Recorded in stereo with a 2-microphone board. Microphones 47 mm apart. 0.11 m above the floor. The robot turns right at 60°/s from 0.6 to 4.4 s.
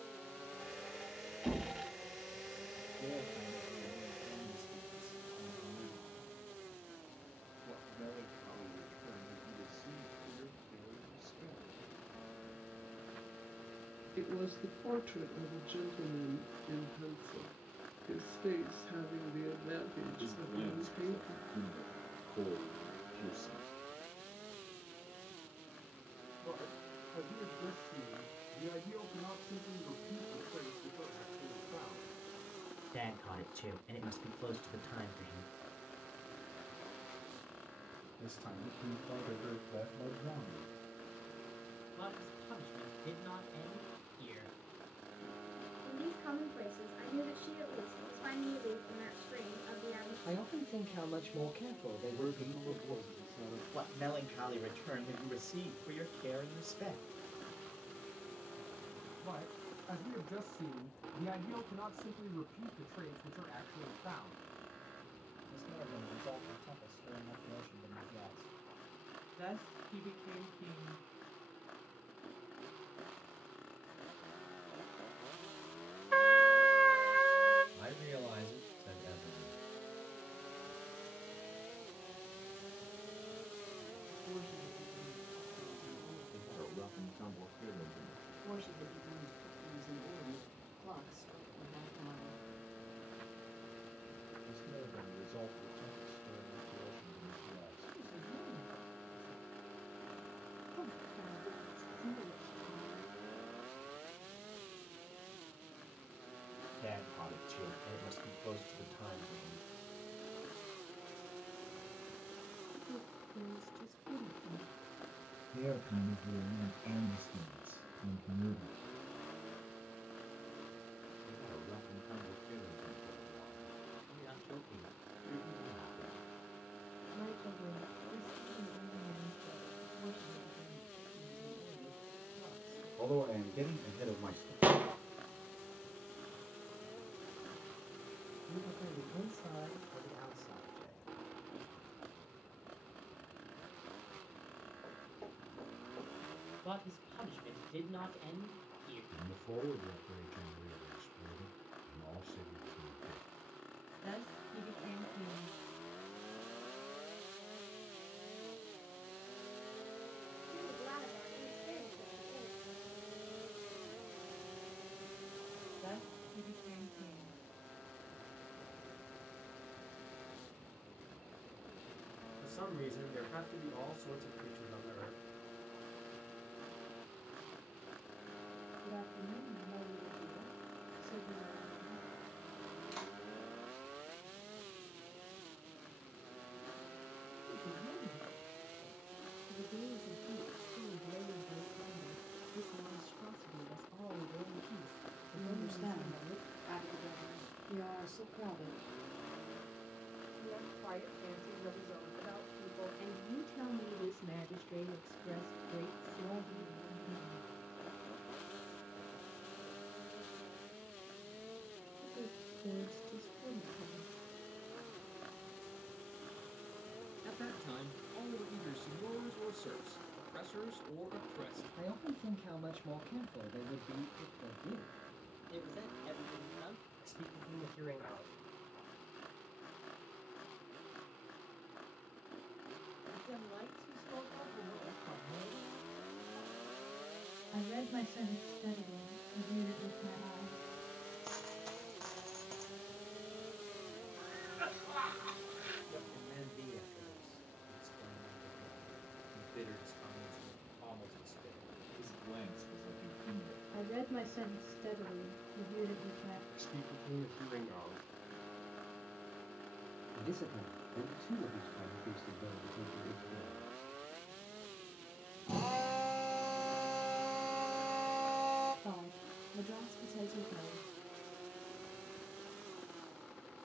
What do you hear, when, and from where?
1.4 s a thud: 25° right (ahead or behind), 4.5 m; by 1.8 s 45° right (ahead or behind), 4.5 m
3.0 s a man speaking: 90° right, 2.5 m; by 6.1 s 5° right, 2.5 m
7.7 s a man speaking: 5° left (ahead or behind), 1.7 m
14.2 s a woman speaking: 30° right (ahead or behind), 1.3 m
20.2 s a man speaking: 5° left (ahead or behind), 3 m
26.4 s a man speaking: 15° left (ahead or behind), 3.5 m
32.9 s a man speaking: 30° left (ahead or behind), 1.3 m
38.2 s a man speaking: 10° left (ahead or behind), 3.5 m
42.0 s a man speaking: 30° left (ahead or behind), 1.6 m
45.9 s a woman speaking: 35° right (ahead or behind), 1.2 m
50.2 s a man speaking: 25° left (ahead or behind), 1.5 m
52.1 s a man speaking: 5° left (ahead or behind), 3.5 m
53.7 s a man speaking: 15° left (ahead or behind), 1.8 m
59.2 s a man speaking: centre (ahead or behind), 4 m
65.5 s a man speaking: 5° left (ahead or behind), 4.5 m
69.4 s a woman speaking: 20° right (ahead or behind), 1.4 m
76.1 s a trumpet: 15° right (ahead or behind), 0.6 m
77.7 s a man speaking: 30° right (ahead or behind), 1.9 m
84.1 s a woman speaking: 5° right (ahead or behind), 4.5 m
86.3 s a man speaking: 15° left (ahead or behind), 4.5 m
88.3 s a woman speaking: 5° right (ahead or behind), 2.0 m
94.5 s a man speaking: 10° right (ahead or behind), 3.5 m
97.9 s a man speaking: 30° right (ahead or behind), 1.9 m
100.7 s a woman speaking: 20° left (ahead or behind), 4.5 m
106.8 s a man speaking: 10° left (ahead or behind), 3.5 m
112.8 s a woman speaking: centre (ahead or behind), 1.6 m
115.5 s a man speaking: 35° right (ahead or behind), 2.0 m
121.3 s a man speaking: 15° left (ahead or behind), 1.3 m
127.1 s a woman speaking: 5° left (ahead or behind), 4 m
129.8 s a woman speaking: 20° left (ahead or behind), 3 m
133.0 s a man speaking: 40° right (ahead or behind), 1.5 m
134.6 s an explosion: 35° right (ahead or behind), 0.6 m
138.5 s a man speaking: 5° left (ahead or behind), 5 m
144.8 s footsteps: centre (ahead or behind), 3.5 m; by 146.5 s 25° left (ahead or behind), 3 m
146.6 s a man speaking: 10° right (ahead or behind), 2.5 m
149.1 s a man speaking: 10° left (ahead or behind), 1.4 m
154.0 s a woman speaking: 5° left (ahead or behind), 1.7 m
160.5 s a woman speaking: 5° right (ahead or behind), 3.5 m
165.8 s a woman speaking: 15° left (ahead or behind), 3 m
172.4 s a man speaking: 25° left (ahead or behind), 1.8 m
178.8 s a woman speaking: centre (ahead or behind), 3.5 m
182.9 s a clap: 5° left (ahead or behind), 2.5 m
187.4 s a man speaking: 10° left (ahead or behind), 3 m
189.5 s a woman speaking: 15° right (ahead or behind), 1.4 m
195.4 s a woman speaking: 20° left (ahead or behind), 1.8 m
200.4 s a woman speaking: centre (ahead or behind), 5 m
203.0 s a woman speaking: 10° left (ahead or behind), 1.6 m
206.2 s a woman speaking: 30° left (ahead or behind), 2.5 m
212.0 s a woman speaking: 15° left (ahead or behind), 4.5 m
217.2 s a man speaking: 5° left (ahead or behind), 1.2 m
221.8 s a man speaking: 20° right (ahead or behind), 1.3 m
225.5 s a man speaking: centre (ahead or behind), 3.5 m
227.0 s a man speaking: centre (ahead or behind), 5 m
233.1 s a woman speaking: centre (ahead or behind), 4 m
237.5 s a woman speaking: 45° right (ahead or behind), 1.6 m
241.2 s a dropped coin: 10° left (ahead or behind), 0.9 m
244.2 s a cough: 35° right (ahead or behind), 1.4 m
245.9 s a man speaking: 15° left (ahead or behind), 2.5 m
252.0 s a man speaking: 15° left (ahead or behind), 4.5 m
253.7 s a woman speaking: 40° right (ahead or behind), 1.5 m
256.5 s a man speaking: 25° left (ahead or behind), 1.7 m
260.1 s a man speaking: 20° left (ahead or behind), 4.5 m
265.5 s a drill: 20° left (ahead or behind), 4 m
268.8 s a woman speaking: 25° left (ahead or behind), 3 m